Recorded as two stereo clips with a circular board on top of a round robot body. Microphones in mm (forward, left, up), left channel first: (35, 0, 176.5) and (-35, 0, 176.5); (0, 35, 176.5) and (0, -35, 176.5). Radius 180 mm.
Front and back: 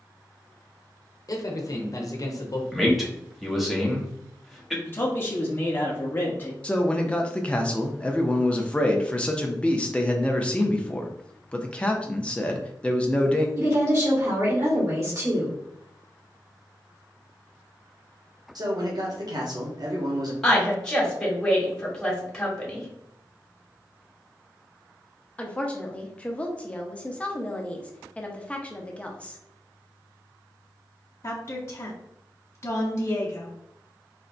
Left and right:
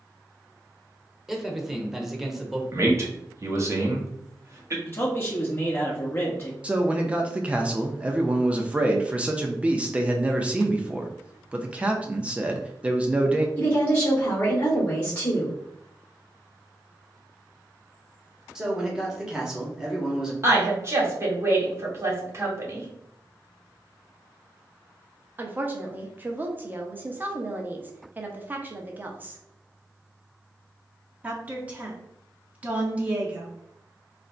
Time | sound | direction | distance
1.3 | a man speaking | 5° right | 1.1 m
2.7 | a man speaking | 90° right | 1.6 m
4.9 | a man speaking | 45° left | 1.1 m
6.6 | a man speaking | 50° right | 0.8 m
13.6 | a woman speaking | 150° left | 2 m
18.6 | a man speaking | 175° right | 1.6 m
20.4 | a woman speaking | 75° right | 1.7 m
25.4 | a woman speaking | 55° right | 1.1 m
31.2 | a woman speaking | 30° right | 1.0 m